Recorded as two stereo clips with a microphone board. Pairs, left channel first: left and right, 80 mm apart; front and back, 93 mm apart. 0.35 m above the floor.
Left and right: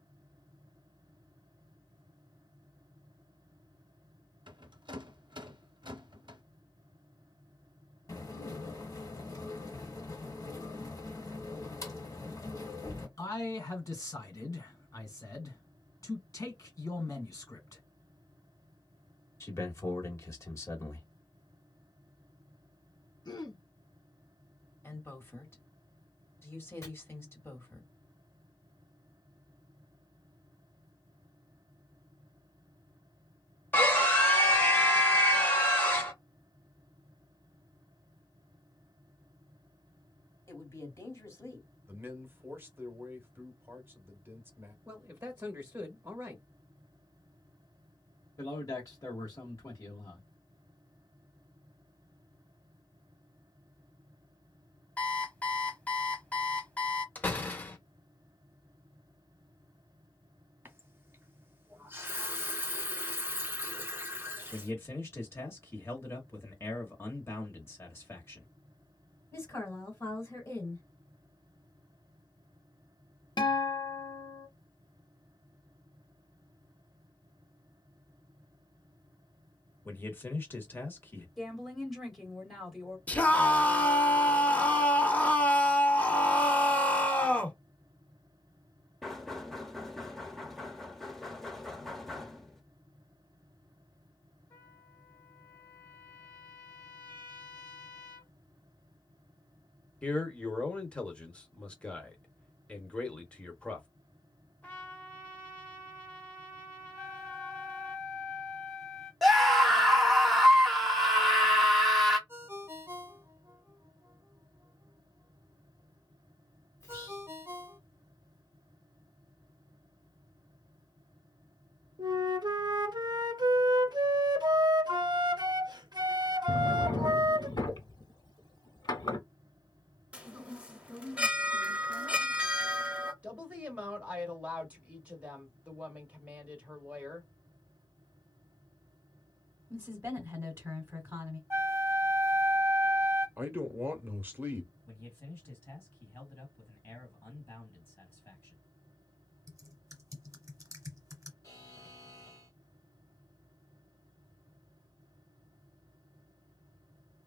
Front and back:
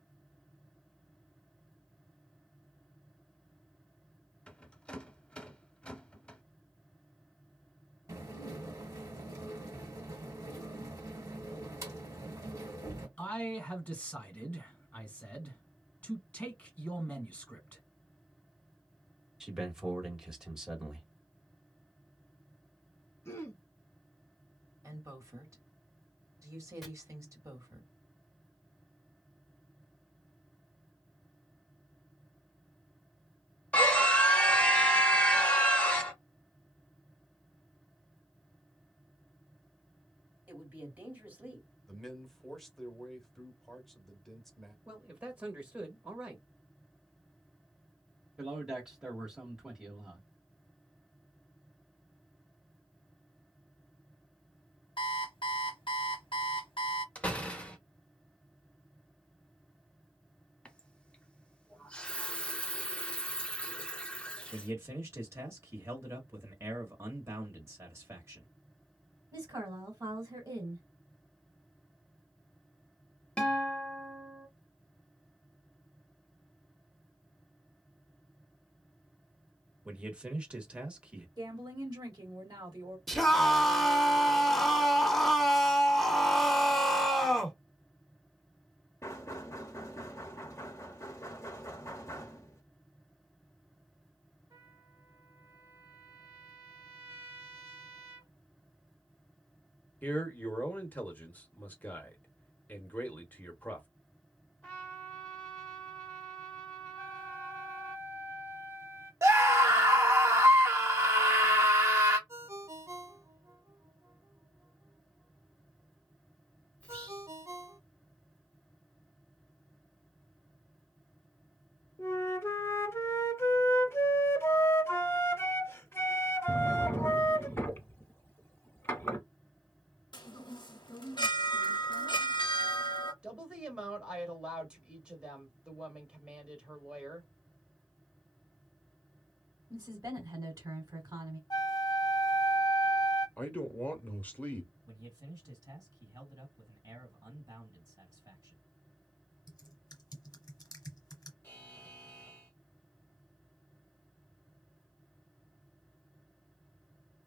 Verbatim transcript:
I have decided, I said, to take your manuscript. She bent forward and kissed him suddenly. And Beaufort? Do you say these things to Beaufort? It would be a dangerous leap. The men forced their way through parts of the dense mat. Well, if that's understood, all right. Below decks, there were some twenty alive. When he had finished his task, he held it up with an air of unbounded satisfaction. Miss Carlyle follows her in. When he had finished his task, he... Gambling and drinking were now the or... Here, your own intelligence must guide, and greatly to your profit. I had allowed to each of them, the woman commanded her lawyer. Missus Bennet had no turn for economy. I don't want no sleep. When he had finished his task, he held it up with an air of unbounded satisfaction.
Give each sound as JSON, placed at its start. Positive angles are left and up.
{"t": 4.5, "sound": "a rattle", "azimuth_deg": -80, "distance_m": 0.5}
{"t": 8.1, "sound": "dishes clattering", "azimuth_deg": 130, "distance_m": 1.5}
{"t": 13.2, "sound": "a man speaking", "azimuth_deg": 70, "distance_m": 1.8}
{"t": 19.4, "sound": "a man speaking", "azimuth_deg": 100, "distance_m": 1.4}
{"t": 23.2, "sound": "throat clearing", "azimuth_deg": 60, "distance_m": 0.7}
{"t": 24.8, "sound": "a woman speaking", "azimuth_deg": 135, "distance_m": 1.4}
{"t": 26.8, "sound": "chopping", "azimuth_deg": 90, "distance_m": 1.7}
{"t": 33.7, "sound": "a scream", "azimuth_deg": 60, "distance_m": 1.2}
{"t": 40.5, "sound": "a woman speaking", "azimuth_deg": 115, "distance_m": 1.9}
{"t": 41.9, "sound": "a man speaking", "azimuth_deg": -85, "distance_m": 1.0}
{"t": 44.9, "sound": "a man speaking", "azimuth_deg": -125, "distance_m": 1.0}
{"t": 48.4, "sound": "a man speaking", "azimuth_deg": 105, "distance_m": 1.3}
{"t": 55.0, "sound": "an alarm clock", "azimuth_deg": 20, "distance_m": 0.7}
{"t": 57.1, "sound": "a door slam", "azimuth_deg": 60, "distance_m": 0.9}
{"t": 60.6, "sound": "a running tap", "azimuth_deg": -65, "distance_m": 0.7}
{"t": 64.5, "sound": "a man speaking", "azimuth_deg": 130, "distance_m": 1.3}
{"t": 69.3, "sound": "a woman speaking", "azimuth_deg": 130, "distance_m": 1.8}
{"t": 73.4, "sound": "a guitar", "azimuth_deg": 80, "distance_m": 0.9}
{"t": 79.8, "sound": "a man speaking", "azimuth_deg": 115, "distance_m": 1.0}
{"t": 81.4, "sound": "a woman speaking", "azimuth_deg": 180, "distance_m": 1.2}
{"t": 83.1, "sound": "a scream", "azimuth_deg": 85, "distance_m": 0.8}
{"t": 89.0, "sound": "knocking", "azimuth_deg": 10, "distance_m": 0.8}
{"t": 94.5, "sound": "a trumpet", "azimuth_deg": 145, "distance_m": 1.7}
{"t": 100.0, "sound": "a man speaking", "azimuth_deg": 40, "distance_m": 0.9}
{"t": 104.6, "sound": "a trumpet", "azimuth_deg": 55, "distance_m": 1.3}
{"t": 107.0, "sound": "a flute", "azimuth_deg": -10, "distance_m": 1.3}
{"t": 109.2, "sound": "a scream", "azimuth_deg": 180, "distance_m": 1.2}
{"t": 112.3, "sound": "a ringtone", "azimuth_deg": -140, "distance_m": 0.6}
{"t": 116.8, "sound": "whispering", "azimuth_deg": 70, "distance_m": 1.8}
{"t": 122.0, "sound": "a flute", "azimuth_deg": -60, "distance_m": 0.5}
{"t": 126.5, "sound": "a drawer", "azimuth_deg": 65, "distance_m": 1.0}
{"t": 130.1, "sound": "a chime", "azimuth_deg": -15, "distance_m": 0.6}
{"t": 133.2, "sound": "a woman speaking", "azimuth_deg": -125, "distance_m": 1.3}
{"t": 139.7, "sound": "a woman speaking", "azimuth_deg": -140, "distance_m": 1.3}
{"t": 141.5, "sound": "a flute", "azimuth_deg": -40, "distance_m": 0.9}
{"t": 143.4, "sound": "a man speaking", "azimuth_deg": -55, "distance_m": 0.9}
{"t": 144.9, "sound": "a man speaking", "azimuth_deg": 135, "distance_m": 2.0}
{"t": 149.5, "sound": "typing on a keyboard", "azimuth_deg": -45, "distance_m": 0.9}
{"t": 151.4, "sound": "a buzzer", "azimuth_deg": 60, "distance_m": 1.6}